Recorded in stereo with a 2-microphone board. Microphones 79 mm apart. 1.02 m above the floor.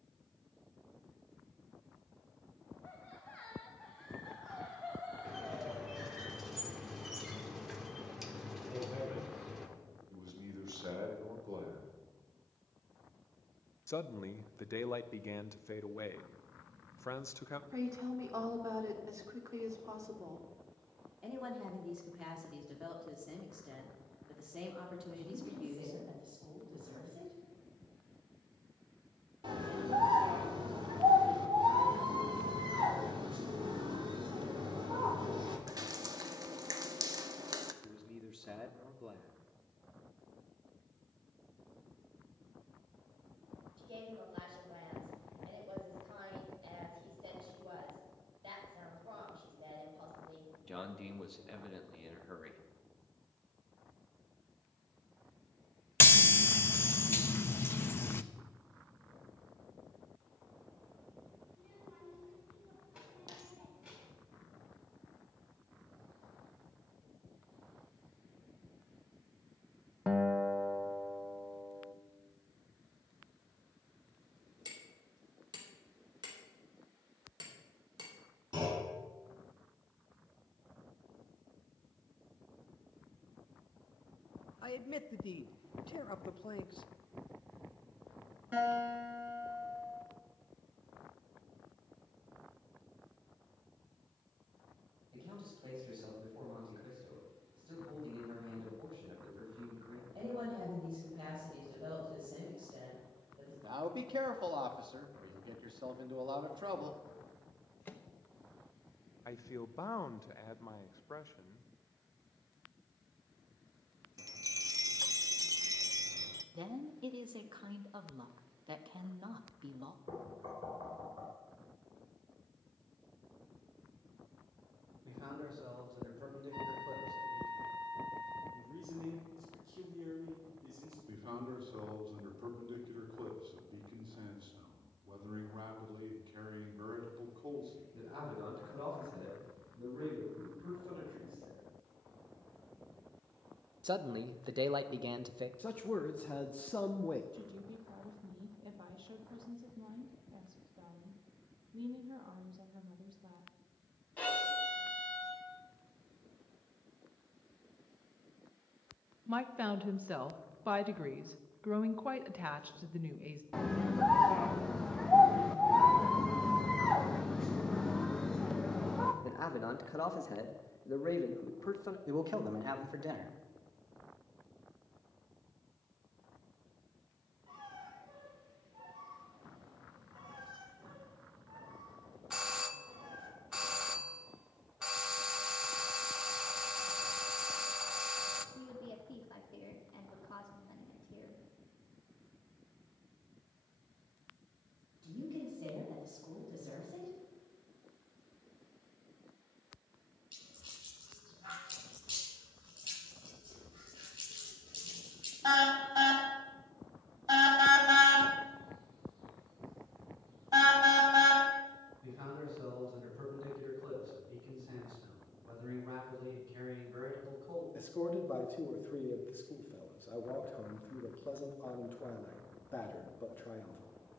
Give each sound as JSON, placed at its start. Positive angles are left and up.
{"t": 2.8, "sound": "laughter", "side_deg": 25, "distance_m": 4.5}
{"t": 5.2, "sound": "a squeak", "side_deg": -5, "distance_m": 2.0}
{"t": 8.7, "sound": "a man speaking", "side_deg": -25, "distance_m": 4.5}
{"t": 10.1, "sound": "a man speaking", "side_deg": -50, "distance_m": 3.5}
{"t": 13.9, "sound": "a man speaking", "side_deg": 35, "distance_m": 0.5}
{"t": 17.7, "sound": "a woman speaking", "side_deg": -40, "distance_m": 2.0}
{"t": 21.2, "sound": "a woman speaking", "side_deg": -10, "distance_m": 2.5}
{"t": 25.1, "sound": "a woman speaking", "side_deg": -70, "distance_m": 6.5}
{"t": 29.4, "sound": "a scream", "side_deg": -80, "distance_m": 3.5}
{"t": 35.7, "sound": "dripping", "side_deg": -50, "distance_m": 0.8}
{"t": 37.8, "sound": "a man speaking", "side_deg": -5, "distance_m": 1.1}
{"t": 43.8, "sound": "a woman speaking", "side_deg": -75, "distance_m": 5.5}
{"t": 50.7, "sound": "a man speaking", "side_deg": 0, "distance_m": 1.9}
{"t": 56.0, "sound": "a chime", "side_deg": 30, "distance_m": 0.6}
{"t": 61.5, "sound": "a child speaking", "side_deg": -15, "distance_m": 5.5}
{"t": 63.3, "sound": "a dropped coin", "side_deg": -50, "distance_m": 2.0}
{"t": 70.1, "sound": "a guitar", "side_deg": -15, "distance_m": 0.9}
{"t": 74.7, "sound": "hammering", "side_deg": -60, "distance_m": 4.0}
{"t": 78.5, "sound": "a clunk", "side_deg": -65, "distance_m": 7.5}
{"t": 84.6, "sound": "a man speaking", "side_deg": 75, "distance_m": 0.6}
{"t": 88.5, "sound": "a guitar", "side_deg": -20, "distance_m": 5.5}
{"t": 95.1, "sound": "a man speaking", "side_deg": -80, "distance_m": 6.5}
{"t": 100.2, "sound": "a woman speaking", "side_deg": -75, "distance_m": 5.5}
{"t": 103.6, "sound": "a man speaking", "side_deg": -70, "distance_m": 1.5}
{"t": 107.8, "sound": "a microwave", "side_deg": 20, "distance_m": 0.9}
{"t": 109.2, "sound": "a man speaking", "side_deg": 40, "distance_m": 0.6}
{"t": 114.2, "sound": "a chime", "side_deg": -45, "distance_m": 0.5}
{"t": 116.5, "sound": "a woman speaking", "side_deg": -75, "distance_m": 1.0}
{"t": 120.1, "sound": "knocking", "side_deg": -85, "distance_m": 3.5}
{"t": 125.0, "sound": "a man speaking", "side_deg": -55, "distance_m": 4.0}
{"t": 126.5, "sound": "a trumpet", "side_deg": -75, "distance_m": 3.5}
{"t": 128.5, "sound": "a man speaking", "side_deg": -45, "distance_m": 3.0}
{"t": 131.1, "sound": "a man speaking", "side_deg": -75, "distance_m": 3.0}
{"t": 137.9, "sound": "a man speaking", "side_deg": -80, "distance_m": 8.0}
{"t": 143.8, "sound": "a man speaking", "side_deg": -65, "distance_m": 0.7}
{"t": 145.6, "sound": "a man speaking", "side_deg": 15, "distance_m": 0.8}
{"t": 147.3, "sound": "a woman speaking", "side_deg": -70, "distance_m": 1.7}
{"t": 154.2, "sound": "a violin", "side_deg": 15, "distance_m": 3.0}
{"t": 159.3, "sound": "a woman speaking", "side_deg": -20, "distance_m": 0.8}
{"t": 163.5, "sound": "a scream", "side_deg": 5, "distance_m": 0.7}
{"t": 169.2, "sound": "a man speaking", "side_deg": 40, "distance_m": 1.4}
{"t": 172.1, "sound": "a man speaking", "side_deg": -50, "distance_m": 1.4}
{"t": 177.5, "sound": "a squeak", "side_deg": -75, "distance_m": 3.0}
{"t": 182.3, "sound": "a doorbell", "side_deg": -5, "distance_m": 0.8}
{"t": 188.6, "sound": "a woman speaking", "side_deg": 55, "distance_m": 1.7}
{"t": 195.0, "sound": "a woman speaking", "side_deg": -55, "distance_m": 7.0}
{"t": 200.3, "sound": "a rattle", "side_deg": -75, "distance_m": 8.5}
{"t": 205.4, "sound": "a car horn", "side_deg": -50, "distance_m": 3.5}
{"t": 212.0, "sound": "a man speaking", "side_deg": -50, "distance_m": 8.0}
{"t": 217.8, "sound": "a man speaking", "side_deg": 20, "distance_m": 2.5}